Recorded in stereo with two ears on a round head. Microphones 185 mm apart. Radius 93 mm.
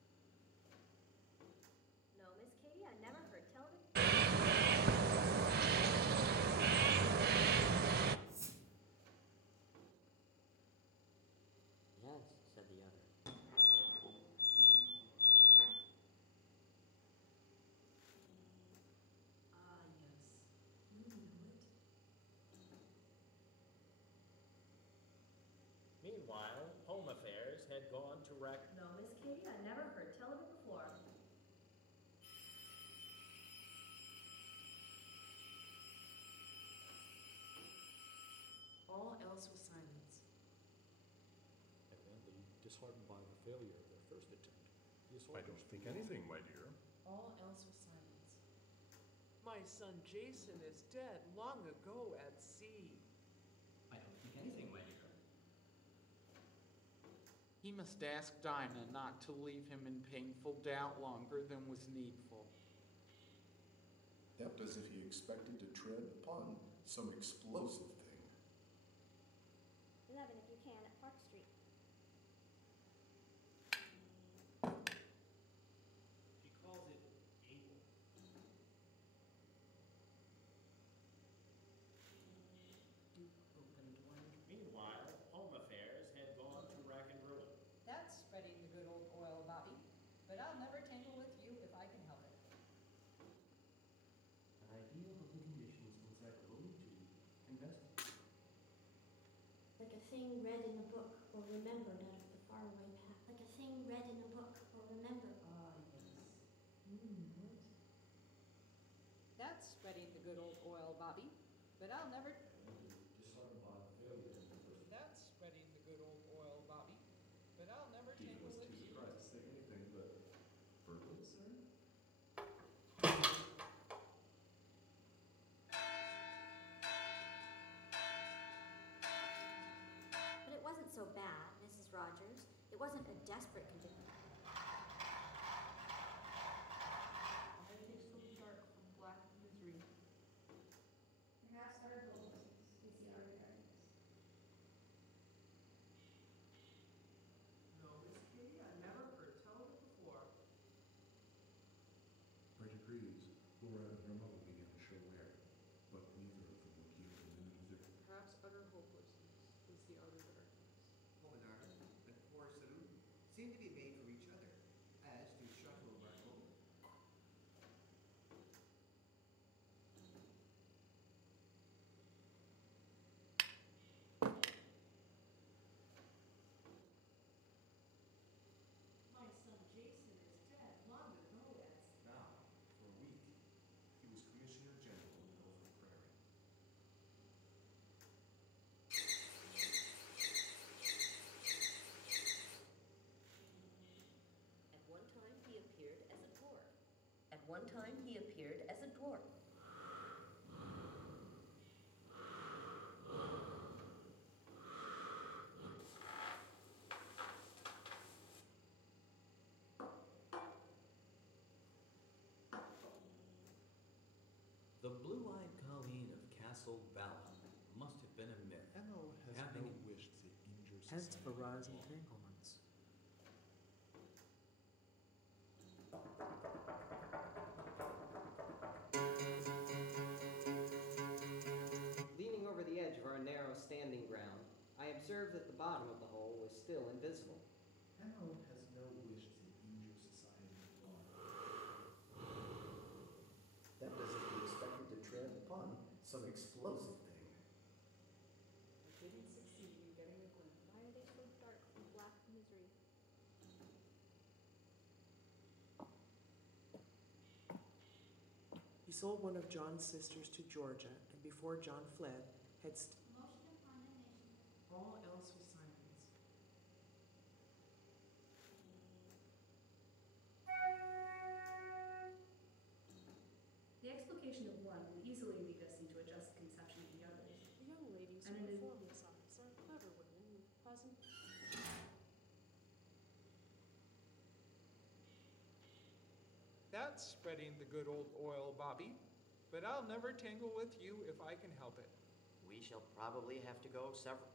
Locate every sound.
2.1 s a woman speaking: 5° left (ahead or behind), 1.2 m
4.0 s a bird: 45° right (ahead or behind), 0.5 m
8.3 s a whoosh: 15° right (ahead or behind), 1.3 m
12.0 s a man speaking: 20° left (ahead or behind), 0.9 m
13.3 s a fire alarm: 15° left (ahead or behind), 2 m
19.5 s a woman speaking: 80° right, 5 m
26.0 s a man speaking: 20° left (ahead or behind), 1.4 m
28.7 s a woman speaking: 75° left (ahead or behind), 5 m
32.2 s a phone ringing: 85° left, 7.5 m
38.9 s a woman speaking: 50° left (ahead or behind), 1.9 m
41.9 s a man speaking: 25° right (ahead or behind), 0.8 m
45.3 s a man speaking: 10° left (ahead or behind), 1.1 m
47.0 s a woman speaking: 30° right (ahead or behind), 2 m
49.4 s a woman speaking: centre (ahead or behind), 1.0 m
53.9 s a man speaking: 70° left (ahead or behind), 4 m
57.6 s a woman speaking: 5° left (ahead or behind), 0.9 m
64.4 s a man speaking: 25° right (ahead or behind), 1.7 m
70.1 s a woman speaking: 25° left (ahead or behind), 0.8 m
73.7 s tapping: centre (ahead or behind), 0.8 m
76.4 s a man speaking: 60° left (ahead or behind), 7.5 m
83.1 s a woman speaking: 50° left (ahead or behind), 1.6 m
84.5 s a man speaking: 40° right (ahead or behind), 3 m
87.9 s a woman speaking: 20° left (ahead or behind), 2.5 m
94.6 s a man speaking: 10° left (ahead or behind), 4 m
98.0 s breaking glass: 75° left (ahead or behind), 7 m
99.8 s a woman speaking: 45° left (ahead or behind), 1.5 m
103.3 s a woman speaking: 60° right (ahead or behind), 3.5 m
105.4 s a woman speaking: 20° right (ahead or behind), 2 m
109.4 s a woman speaking: 20° left (ahead or behind), 0.8 m
112.4 s a man speaking: 70° right (ahead or behind), 9 m
114.9 s a woman speaking: 25° right (ahead or behind), 1.3 m
118.2 s a man speaking: 25° left (ahead or behind), 4 m
122.4 s a door slam: 5° right (ahead or behind), 1.5 m
125.7 s a bell: 70° left (ahead or behind), 1.9 m
130.5 s a woman speaking: 20° left (ahead or behind), 1.3 m
132.9 s a rattle: 30° right (ahead or behind), 7.5 m
137.6 s a woman speaking: 5° left (ahead or behind), 4 m
141.4 s a woman speaking: 80° right, 8.5 m
147.7 s a woman speaking: 55° right (ahead or behind), 4.5 m
152.6 s a man speaking: 55° left (ahead or behind), 4.5 m
158.0 s a woman speaking: 25° left (ahead or behind), 1.2 m
161.2 s a man speaking: 50° right (ahead or behind), 3.5 m
166.8 s a pop: 75° left (ahead or behind), 6 m
173.4 s tapping: 70° right (ahead or behind), 0.6 m
179.1 s a woman speaking: 50° right (ahead or behind), 3 m
182.0 s a man speaking: 55° right (ahead or behind), 2.5 m
188.9 s an alarm: 60° left (ahead or behind), 6 m
194.7 s a woman speaking: 30° right (ahead or behind), 1.5 m
197.3 s a woman speaking: 5° left (ahead or behind), 2.5 m
199.3 s breathing: 85° right, 8.5 m
205.8 s a crack: 25° left (ahead or behind), 1.3 m
209.8 s dishes clattering: 75° left (ahead or behind), 3.5 m
214.8 s a man speaking: 30° left (ahead or behind), 1.3 m
218.7 s a man speaking: 30° left (ahead or behind), 0.9 m
220.9 s a man speaking: 15° left (ahead or behind), 0.9 m
225.9 s knocking: 10° left (ahead or behind), 5 m
228.9 s a guitar: 45° right (ahead or behind), 0.7 m
232.1 s a man speaking: 30° left (ahead or behind), 1.1 m
237.9 s a man speaking: 25° left (ahead or behind), 5 m
240.8 s breathing: 30° right (ahead or behind), 1.0 m
243.8 s a man speaking: 15° right (ahead or behind), 1.9 m
248.8 s a woman speaking: 30° right (ahead or behind), 1.7 m
250.7 s a woman speaking: 20° left (ahead or behind), 1.0 m
255.8 s footsteps: 5° right (ahead or behind), 0.9 m; by 258.7 s 55° left (ahead or behind), 1.0 m
258.9 s a woman speaking: 10° right (ahead or behind), 1.0 m
263.0 s a woman speaking: 60° right (ahead or behind), 3.5 m
264.7 s a woman speaking: 75° left (ahead or behind), 5.5 m
270.5 s a flute: 55° right (ahead or behind), 5.5 m
273.8 s a woman speaking: 55° right (ahead or behind), 4.5 m
277.6 s a woman speaking: 25° right (ahead or behind), 1.0 m
281.0 s a door slam: 45° right (ahead or behind), 9.5 m
286.7 s a woman speaking: centre (ahead or behind), 0.9 m
292.4 s a man speaking: 5° left (ahead or behind), 1.1 m